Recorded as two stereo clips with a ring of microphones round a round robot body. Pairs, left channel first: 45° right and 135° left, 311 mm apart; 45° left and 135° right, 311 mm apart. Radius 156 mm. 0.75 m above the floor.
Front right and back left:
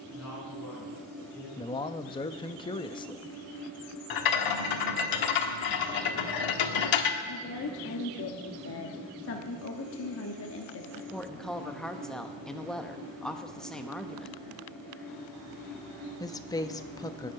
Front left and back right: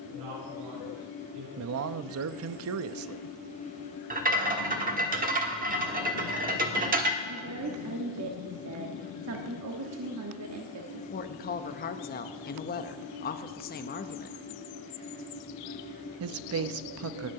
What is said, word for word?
Milon observed him curiously. Very tiny bit, he said. Something over two hundred fifty. Morton Culver Hartzell, in a letter, offers the same argument. His face puckered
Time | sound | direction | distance
0.1 | a woman speaking | 140° right | 8 m
1.6 | a man speaking | 115° right | 0.5 m
4.1 | a rattle | 70° right | 1.3 m
7.3 | a woman speaking | 95° right | 1.2 m
11.1 | a woman speaking | 40° left | 0.8 m
16.2 | a woman speaking | 120° right | 0.5 m